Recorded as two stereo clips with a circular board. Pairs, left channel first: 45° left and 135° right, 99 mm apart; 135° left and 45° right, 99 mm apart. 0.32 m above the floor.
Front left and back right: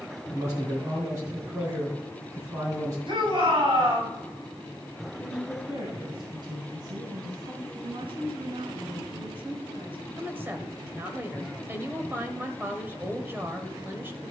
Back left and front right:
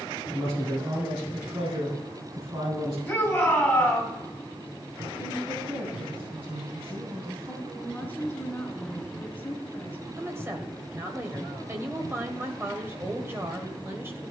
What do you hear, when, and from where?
0.3 s a man speaking: 85° right, 3 m
3.1 s a shout: 145° right, 3.5 m
5.1 s a woman speaking: 110° right, 2.5 m
7.7 s a woman speaking: 150° right, 3 m
10.2 s a woman speaking: 85° right, 1.4 m